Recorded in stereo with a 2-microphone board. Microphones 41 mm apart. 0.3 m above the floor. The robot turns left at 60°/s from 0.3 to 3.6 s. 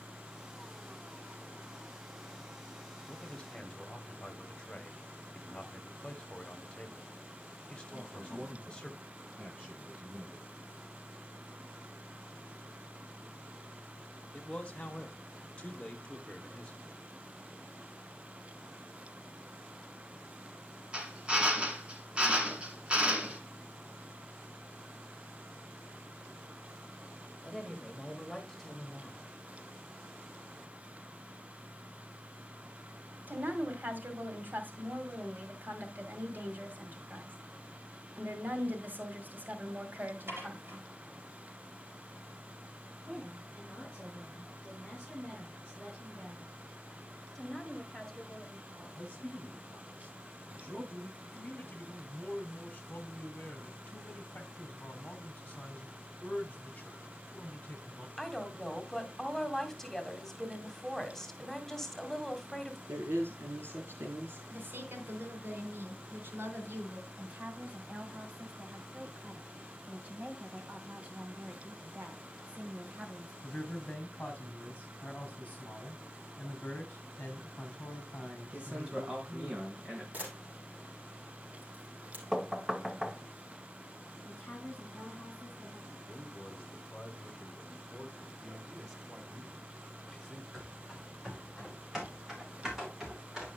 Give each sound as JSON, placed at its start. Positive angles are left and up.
{"t": 3.1, "sound": "a man speaking", "azimuth_deg": 75, "distance_m": 1.5}
{"t": 7.9, "sound": "a man speaking", "side_deg": 30, "distance_m": 6.5}
{"t": 14.3, "sound": "a man speaking", "side_deg": 25, "distance_m": 1.0}
{"t": 20.9, "sound": "a drill", "side_deg": -25, "distance_m": 1.9}
{"t": 27.4, "sound": "a woman speaking", "side_deg": 5, "distance_m": 1.4}
{"t": 33.3, "sound": "a woman speaking", "side_deg": -50, "distance_m": 1.9}
{"t": 40.3, "sound": "dishes clattering", "side_deg": -65, "distance_m": 4.0}
{"t": 43.0, "sound": "a woman speaking", "side_deg": 20, "distance_m": 6.0}
{"t": 47.4, "sound": "a woman speaking", "side_deg": 15, "distance_m": 1.5}
{"t": 48.7, "sound": "a man speaking", "side_deg": 35, "distance_m": 5.0}
{"t": 51.2, "sound": "a man speaking", "side_deg": 40, "distance_m": 2.0}
{"t": 58.2, "sound": "a woman speaking", "side_deg": 10, "distance_m": 1.6}
{"t": 62.9, "sound": "a woman speaking", "side_deg": -70, "distance_m": 4.0}
{"t": 64.5, "sound": "a woman speaking", "side_deg": -60, "distance_m": 3.0}
{"t": 67.2, "sound": "a woman speaking", "side_deg": -30, "distance_m": 1.8}
{"t": 73.4, "sound": "a man speaking", "side_deg": 35, "distance_m": 2.5}
{"t": 78.5, "sound": "a man speaking", "side_deg": -25, "distance_m": 3.0}
{"t": 80.1, "sound": "a camera shutter", "side_deg": -40, "distance_m": 3.5}
{"t": 82.3, "sound": "knocking", "side_deg": -5, "distance_m": 0.8}
{"t": 84.2, "sound": "a woman speaking", "side_deg": 30, "distance_m": 5.0}
{"t": 86.1, "sound": "a man speaking", "side_deg": 25, "distance_m": 1.4}
{"t": 88.4, "sound": "a man speaking", "side_deg": -5, "distance_m": 1.4}
{"t": 90.5, "sound": "running footsteps", "side_deg": 10, "distance_m": 4.5}